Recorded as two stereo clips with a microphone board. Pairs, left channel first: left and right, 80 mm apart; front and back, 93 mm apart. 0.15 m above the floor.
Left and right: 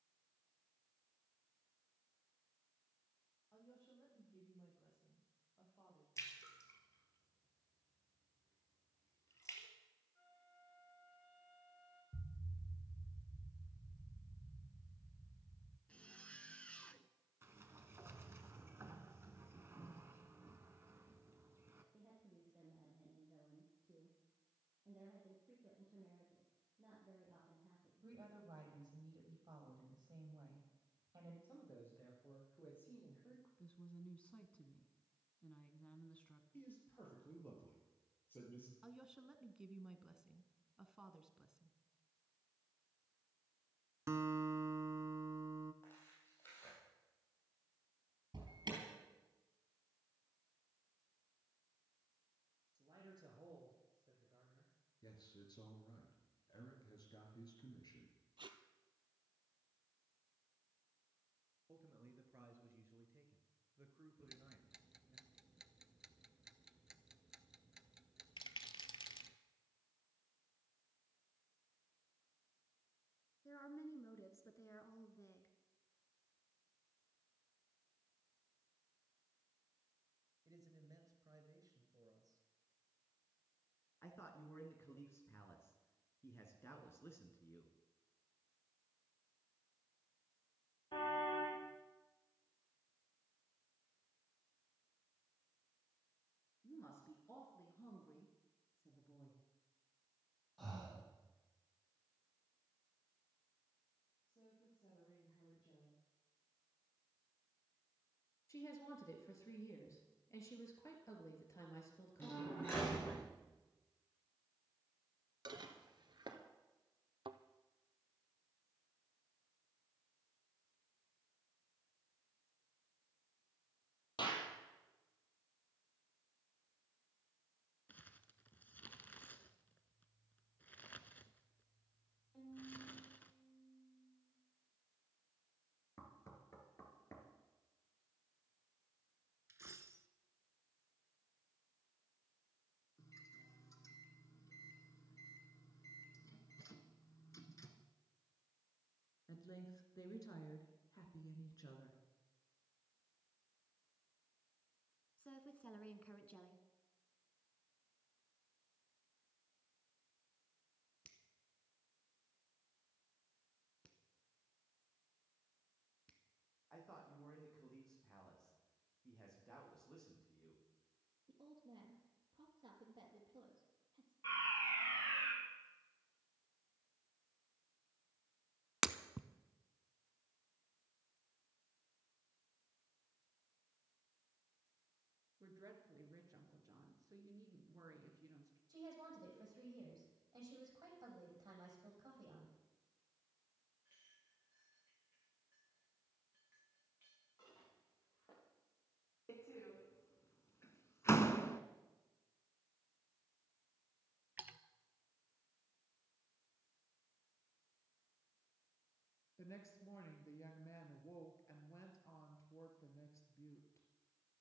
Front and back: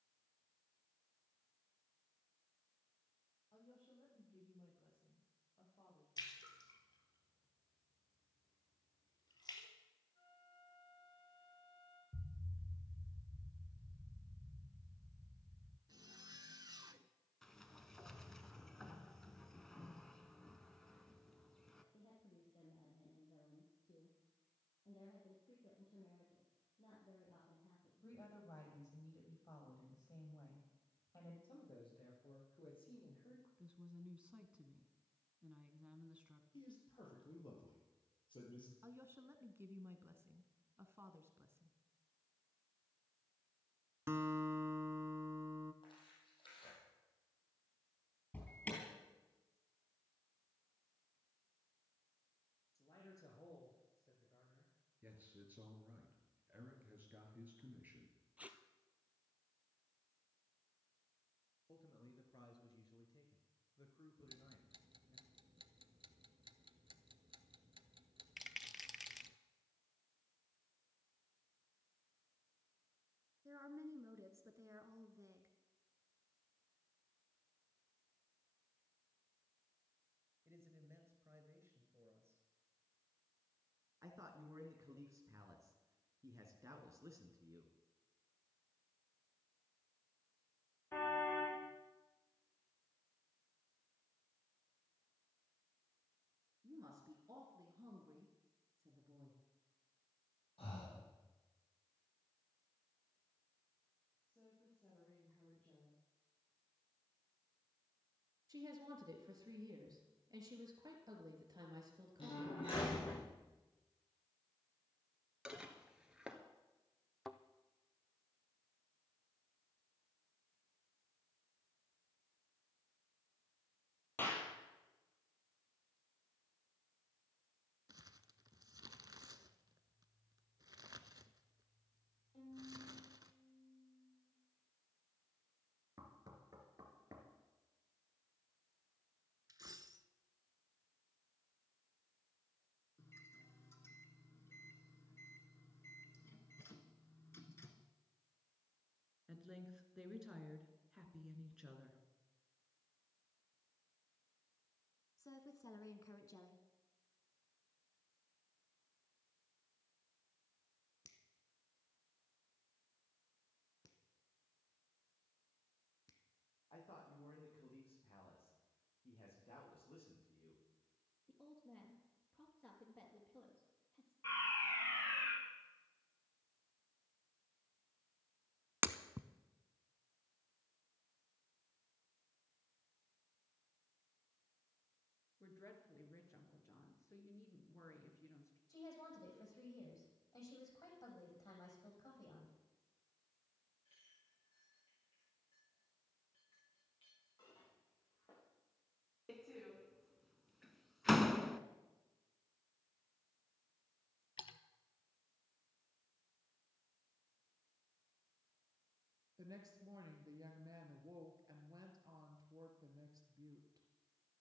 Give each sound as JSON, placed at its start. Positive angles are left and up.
{"t": 3.5, "sound": "a woman speaking", "azimuth_deg": 30, "distance_m": 7.5}
{"t": 6.2, "sound": "a splash", "azimuth_deg": 40, "distance_m": 2.0}
{"t": 10.2, "sound": "a flute", "azimuth_deg": 25, "distance_m": 3.0}
{"t": 12.1, "sound": "an explosion", "azimuth_deg": 125, "distance_m": 0.6}
{"t": 15.9, "sound": "a zipper", "azimuth_deg": 160, "distance_m": 0.6}
{"t": 17.4, "sound": "a sliding door", "azimuth_deg": -80, "distance_m": 1.3}
{"t": 21.9, "sound": "a woman speaking", "azimuth_deg": -15, "distance_m": 3.5}
{"t": 28.0, "sound": "a woman speaking", "azimuth_deg": -50, "distance_m": 6.0}
{"t": 31.4, "sound": "a man speaking", "azimuth_deg": 25, "distance_m": 6.0}
{"t": 33.6, "sound": "a woman speaking", "azimuth_deg": 130, "distance_m": 1.3}
{"t": 36.5, "sound": "a man speaking", "azimuth_deg": 25, "distance_m": 4.0}
{"t": 38.8, "sound": "a woman speaking", "azimuth_deg": -165, "distance_m": 1.2}
{"t": 44.1, "sound": "a guitar", "azimuth_deg": -130, "distance_m": 0.9}
{"t": 45.8, "sound": "tearing paper", "azimuth_deg": 25, "distance_m": 4.5}
{"t": 48.3, "sound": "an alarm", "azimuth_deg": -70, "distance_m": 4.0}
{"t": 52.8, "sound": "a man speaking", "azimuth_deg": -50, "distance_m": 7.0}
{"t": 55.0, "sound": "a man speaking", "azimuth_deg": 110, "distance_m": 3.5}
{"t": 58.4, "sound": "tape being pulled", "azimuth_deg": -105, "distance_m": 1.0}
{"t": 61.7, "sound": "a man speaking", "azimuth_deg": -35, "distance_m": 2.5}
{"t": 64.2, "sound": "ticking", "azimuth_deg": -170, "distance_m": 0.6}
{"t": 68.4, "sound": "a rattle", "azimuth_deg": 90, "distance_m": 0.7}
{"t": 73.5, "sound": "a woman speaking", "azimuth_deg": 130, "distance_m": 1.5}
{"t": 80.5, "sound": "a man speaking", "azimuth_deg": -125, "distance_m": 3.0}
{"t": 84.0, "sound": "a man speaking", "azimuth_deg": 135, "distance_m": 1.9}
{"t": 90.9, "sound": "a car horn", "azimuth_deg": 65, "distance_m": 6.0}
{"t": 96.6, "sound": "a woman speaking", "azimuth_deg": 140, "distance_m": 2.5}
{"t": 100.6, "sound": "breathing", "azimuth_deg": 0, "distance_m": 5.0}
{"t": 104.3, "sound": "a woman speaking", "azimuth_deg": 75, "distance_m": 7.5}
{"t": 108.5, "sound": "a woman speaking", "azimuth_deg": 135, "distance_m": 3.5}
{"t": 112.2, "sound": "a door slam", "azimuth_deg": 25, "distance_m": 7.5}
{"t": 115.5, "sound": "dishes clattering", "azimuth_deg": -100, "distance_m": 1.6}
{"t": 117.2, "sound": "a thud", "azimuth_deg": -85, "distance_m": 0.9}
{"t": 124.2, "sound": "a clap", "azimuth_deg": 65, "distance_m": 3.0}
{"t": 127.9, "sound": "crumpling", "azimuth_deg": 150, "distance_m": 0.6}
{"t": 132.3, "sound": "a violin", "azimuth_deg": 10, "distance_m": 7.5}
{"t": 136.0, "sound": "knocking", "azimuth_deg": 135, "distance_m": 2.5}
{"t": 139.5, "sound": "a dropped coin", "azimuth_deg": -140, "distance_m": 0.6}
{"t": 143.0, "sound": "a microwave", "azimuth_deg": 55, "distance_m": 1.4}
{"t": 149.3, "sound": "a woman speaking", "azimuth_deg": 100, "distance_m": 2.5}
{"t": 155.2, "sound": "a woman speaking", "azimuth_deg": 25, "distance_m": 1.4}
{"t": 161.1, "sound": "a finger snap", "azimuth_deg": 20, "distance_m": 1.4}
{"t": 166.7, "sound": "a man speaking", "azimuth_deg": 5, "distance_m": 6.0}
{"t": 171.3, "sound": "a woman speaking", "azimuth_deg": -70, "distance_m": 3.0}
{"t": 174.2, "sound": "a fire alarm", "azimuth_deg": 50, "distance_m": 6.0}
{"t": 178.8, "sound": "breaking glass", "azimuth_deg": -165, "distance_m": 0.6}
{"t": 185.4, "sound": "a woman speaking", "azimuth_deg": -55, "distance_m": 3.0}
{"t": 188.7, "sound": "a woman speaking", "azimuth_deg": -50, "distance_m": 7.0}
{"t": 193.8, "sound": "a clink", "azimuth_deg": -30, "distance_m": 7.5}
{"t": 197.4, "sound": "dishes clattering", "azimuth_deg": 45, "distance_m": 9.5}
{"t": 199.3, "sound": "a door slam", "azimuth_deg": 90, "distance_m": 0.8}
{"t": 204.4, "sound": "a splash", "azimuth_deg": -25, "distance_m": 0.6}
{"t": 209.4, "sound": "a woman speaking", "azimuth_deg": 135, "distance_m": 3.0}